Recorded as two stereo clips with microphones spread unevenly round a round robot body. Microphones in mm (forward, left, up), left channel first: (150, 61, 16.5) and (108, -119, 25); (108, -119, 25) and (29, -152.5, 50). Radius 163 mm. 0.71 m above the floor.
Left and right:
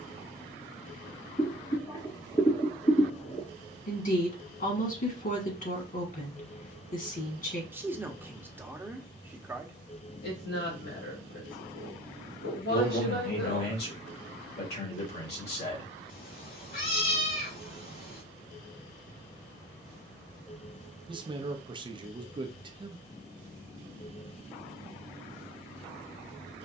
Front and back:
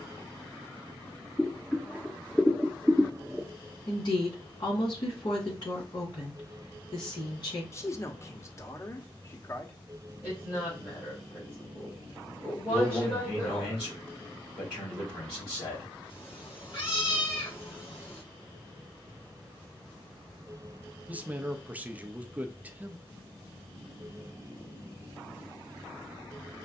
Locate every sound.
1.4 s boiling: 45° left, 1.2 m
3.9 s a woman speaking: 45° left, 1.6 m
7.7 s a man speaking: 25° right, 1.1 m
10.2 s a woman speaking: 110° left, 2.5 m
12.7 s a man speaking: 100° left, 1.3 m
16.1 s a cat meowing: 100° left, 0.7 m
21.1 s a man speaking: 65° right, 0.6 m